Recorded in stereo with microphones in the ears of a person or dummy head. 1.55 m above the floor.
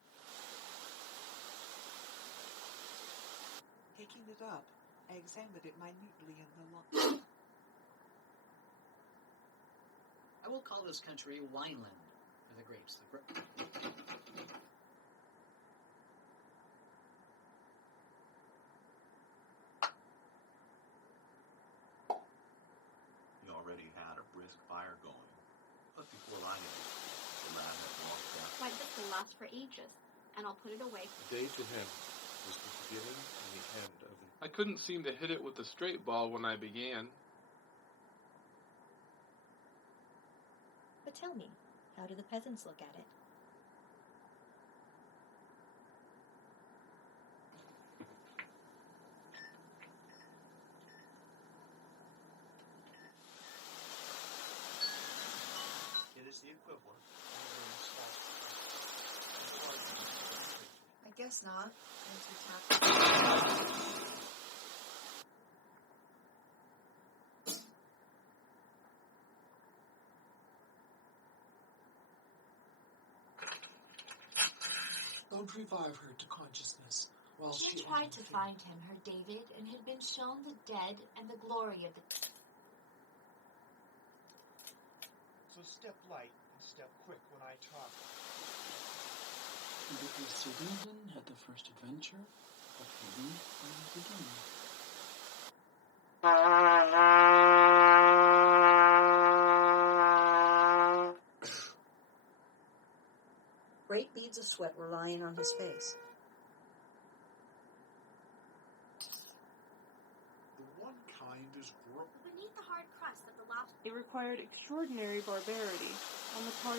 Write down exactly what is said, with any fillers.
Picking it up, I examined it minutely in the light. I will call this country Wineland for the grapes. The gra- He already had a brisk fire going, but before I knew, the lad had walked out. Why, this will last for ages, and I'll put it away. The day to him was the beginning and the end of it. I couldn't seem to hit it with a straight ball when I began. But tell me, how do the peasants look at it? It is the equivalent of I guess not. Don't revive her to consciousness. While she, she tried to find him, her David, and had been shown the dead and the glory of the... So step light and step quick when I talk. Because Sir Dindon had the first adventure, but we from the beginning. Great beads of sweat were lying on his face. The one kind is gross. Beneath the hard crust of the last... It required extraordinary barbarity on the part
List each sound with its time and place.
4.0 s a woman speaking: 50° left (ahead or behind), 0.9 m
6.9 s a whoosh: 80° right, 1.1 m
10.4 s a man speaking: 85° right, 1.0 m
13.3 s a rattle: 50° right (ahead or behind), 1.0 m
19.8 s a clap: 45° left (ahead or behind), 0.7 m
22.1 s a pop: 35° right (ahead or behind), 0.9 m
23.4 s a man speaking: 75° right (ahead or behind), 1.0 m
28.6 s a woman speaking: 5° right (ahead or behind), 0.8 m
31.2 s a man speaking: 35° left (ahead or behind), 0.6 m
34.4 s a man speaking: 5° right (ahead or behind), 0.6 m
41.0 s a woman speaking: 40° left (ahead or behind), 0.5 m
47.5 s a microwave: 60° right (ahead or behind), 0.7 m
54.4 s a chime: 30° right (ahead or behind), 1.1 m
56.1 s a man speaking: 35° right (ahead or behind), 1.0 m
61.0 s a woman speaking: 65° right (ahead or behind), 1.1 m
62.7 s an explosion: 50° right (ahead or behind), 1.2 m
67.5 s a snare drum: 55° right (ahead or behind), 1.4 m
73.4 s tearing paper: 50° right (ahead or behind), 1.6 m
75.3 s a woman speaking: 70° right (ahead or behind), 1.1 m
77.5 s a woman speaking: 80° right, 1.2 m
82.1 s a camera shutter: 10° left (ahead or behind), 0.6 m
85.5 s a man speaking: 10° right (ahead or behind), 0.9 m
89.9 s a woman speaking: 30° right (ahead or behind), 0.6 m
96.2 s a trumpet: 40° left (ahead or behind), 0.5 m
101.4 s breathing: 60° right (ahead or behind), 0.9 m
103.9 s a woman speaking: 15° right (ahead or behind), 0.8 m
105.4 s a piano: 70° right (ahead or behind), 1.2 m
109.0 s a dropped coin: 10° right (ahead or behind), 1.3 m
110.6 s a man speaking: 80° right, 1.0 m
112.1 s a woman speaking: 70° right (ahead or behind), 1.0 m
113.8 s a woman speaking: 15° right (ahead or behind), 0.5 m